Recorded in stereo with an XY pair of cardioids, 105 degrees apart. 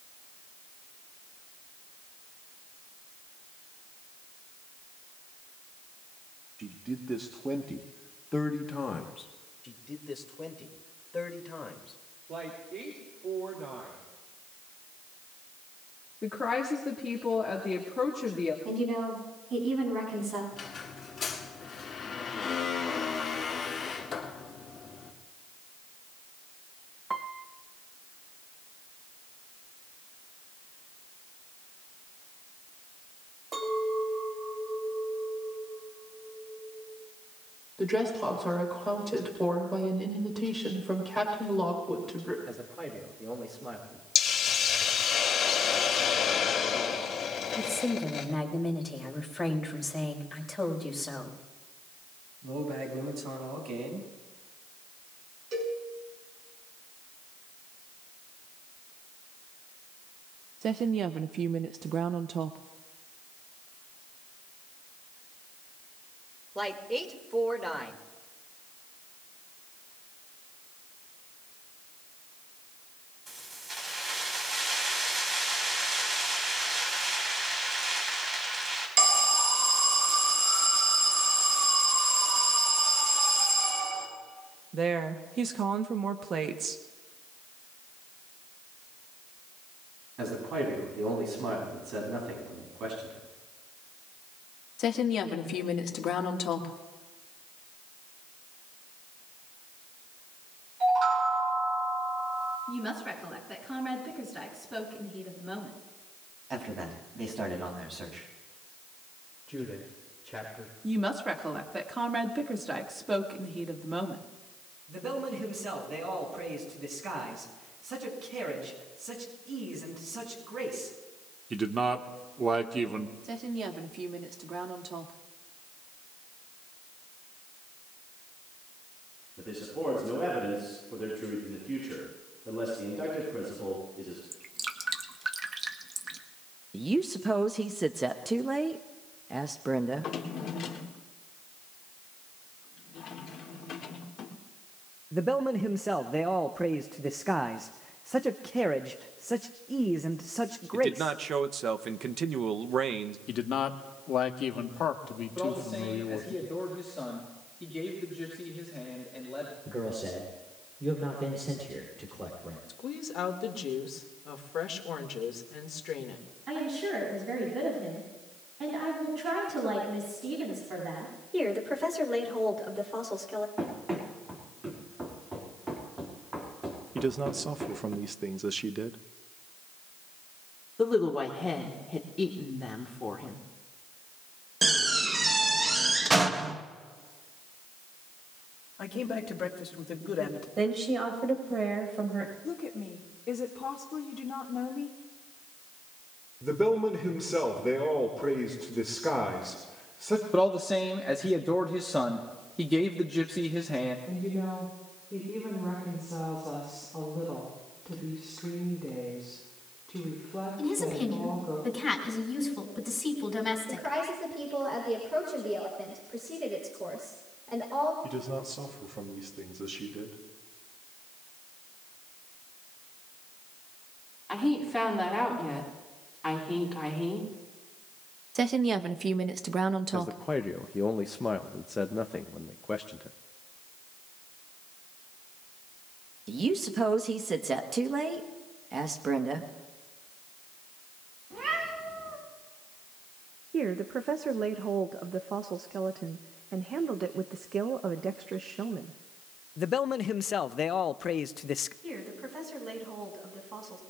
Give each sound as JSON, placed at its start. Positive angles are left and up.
{"t": 6.6, "sound": "a man speaking", "azimuth_deg": -35, "distance_m": 1.7}
{"t": 9.6, "sound": "a man speaking", "azimuth_deg": 25, "distance_m": 2.5}
{"t": 12.3, "sound": "a woman speaking", "azimuth_deg": -55, "distance_m": 3.0}
{"t": 16.2, "sound": "a woman speaking", "azimuth_deg": 30, "distance_m": 2.0}
{"t": 18.6, "sound": "a woman speaking", "azimuth_deg": -60, "distance_m": 9.0}
{"t": 20.5, "sound": "a squeak", "azimuth_deg": 45, "distance_m": 2.5}
{"t": 27.1, "sound": "a piano", "azimuth_deg": -20, "distance_m": 0.7}
{"t": 33.5, "sound": "a clink", "azimuth_deg": -35, "distance_m": 3.5}
{"t": 37.8, "sound": "a woman speaking", "azimuth_deg": -5, "distance_m": 4.5}
{"t": 42.5, "sound": "a man speaking", "azimuth_deg": -10, "distance_m": 2.5}
{"t": 44.1, "sound": "a hiss", "azimuth_deg": 65, "distance_m": 2.5}
{"t": 47.6, "sound": "a woman speaking", "azimuth_deg": 15, "distance_m": 5.0}
{"t": 52.4, "sound": "a man speaking", "azimuth_deg": -65, "distance_m": 6.5}
{"t": 55.5, "sound": "a cowbell", "azimuth_deg": -65, "distance_m": 7.5}
{"t": 60.6, "sound": "a woman speaking", "azimuth_deg": -60, "distance_m": 0.6}
{"t": 66.5, "sound": "a woman speaking", "azimuth_deg": -5, "distance_m": 2.5}
{"t": 73.3, "sound": "keys jangling", "azimuth_deg": -30, "distance_m": 5.0}
{"t": 79.0, "sound": "an alarm", "azimuth_deg": -55, "distance_m": 3.5}
{"t": 84.7, "sound": "a woman speaking", "azimuth_deg": -50, "distance_m": 1.1}
{"t": 90.2, "sound": "a man speaking", "azimuth_deg": -60, "distance_m": 8.5}
{"t": 94.8, "sound": "a woman speaking", "azimuth_deg": 70, "distance_m": 1.9}
{"t": 100.8, "sound": "a chime", "azimuth_deg": -55, "distance_m": 6.0}
{"t": 102.7, "sound": "a woman speaking", "azimuth_deg": -20, "distance_m": 9.0}
{"t": 106.5, "sound": "a man speaking", "azimuth_deg": -35, "distance_m": 7.5}
{"t": 109.5, "sound": "a man speaking", "azimuth_deg": -5, "distance_m": 4.0}
{"t": 110.8, "sound": "a woman speaking", "azimuth_deg": -20, "distance_m": 2.0}
{"t": 114.9, "sound": "a man speaking", "azimuth_deg": -50, "distance_m": 7.0}
{"t": 121.5, "sound": "a man speaking", "azimuth_deg": -30, "distance_m": 1.6}
{"t": 123.2, "sound": "a woman speaking", "azimuth_deg": -55, "distance_m": 2.5}
{"t": 129.4, "sound": "a man speaking", "azimuth_deg": -20, "distance_m": 9.0}
{"t": 134.3, "sound": "dripping", "azimuth_deg": -35, "distance_m": 1.3}
{"t": 136.7, "sound": "a woman speaking", "azimuth_deg": -15, "distance_m": 0.7}
{"t": 139.9, "sound": "a drawer", "azimuth_deg": 65, "distance_m": 1.9}
{"t": 145.1, "sound": "a man speaking", "azimuth_deg": -10, "distance_m": 0.7}
{"t": 150.7, "sound": "a man speaking", "azimuth_deg": -55, "distance_m": 0.8}
{"t": 153.3, "sound": "a man speaking", "azimuth_deg": 65, "distance_m": 1.3}
{"t": 155.3, "sound": "a man speaking", "azimuth_deg": 10, "distance_m": 6.0}
{"t": 159.7, "sound": "a man speaking", "azimuth_deg": -20, "distance_m": 3.5}
{"t": 162.7, "sound": "a woman speaking", "azimuth_deg": 70, "distance_m": 2.0}
{"t": 166.5, "sound": "a woman speaking", "azimuth_deg": -50, "distance_m": 8.5}
{"t": 171.3, "sound": "a woman speaking", "azimuth_deg": 0, "distance_m": 4.0}
{"t": 173.6, "sound": "running footsteps", "azimuth_deg": -20, "distance_m": 5.0}
{"t": 176.9, "sound": "a man speaking", "azimuth_deg": -30, "distance_m": 0.8}
{"t": 180.8, "sound": "a woman speaking", "azimuth_deg": 25, "distance_m": 1.6}
{"t": 184.6, "sound": "a door slam", "azimuth_deg": -20, "distance_m": 1.2}
{"t": 188.8, "sound": "a man speaking", "azimuth_deg": 60, "distance_m": 2.5}
{"t": 190.6, "sound": "a woman speaking", "azimuth_deg": -40, "distance_m": 5.5}
{"t": 192.4, "sound": "a woman speaking", "azimuth_deg": 45, "distance_m": 2.0}
{"t": 196.4, "sound": "a man speaking", "azimuth_deg": -5, "distance_m": 2.0}
{"t": 200.3, "sound": "a man speaking", "azimuth_deg": 5, "distance_m": 1.3}
{"t": 204.1, "sound": "a woman speaking", "azimuth_deg": -5, "distance_m": 9.5}
{"t": 210.6, "sound": "a woman speaking", "azimuth_deg": 25, "distance_m": 5.0}
{"t": 213.7, "sound": "a woman speaking", "azimuth_deg": -15, "distance_m": 4.0}
{"t": 218.0, "sound": "a man speaking", "azimuth_deg": -40, "distance_m": 2.5}
{"t": 224.3, "sound": "a woman speaking", "azimuth_deg": 5, "distance_m": 9.0}
{"t": 228.3, "sound": "a woman speaking", "azimuth_deg": -40, "distance_m": 1.0}
{"t": 229.9, "sound": "a man speaking", "azimuth_deg": 20, "distance_m": 0.7}
{"t": 236.3, "sound": "a woman speaking", "azimuth_deg": -40, "distance_m": 1.3}
{"t": 241.3, "sound": "a cat meowing", "azimuth_deg": -50, "distance_m": 6.5}
{"t": 243.5, "sound": "a woman speaking", "azimuth_deg": -50, "distance_m": 0.8}
{"t": 249.6, "sound": "a man speaking", "azimuth_deg": 55, "distance_m": 0.5}
{"t": 251.8, "sound": "a woman speaking", "azimuth_deg": -30, "distance_m": 6.0}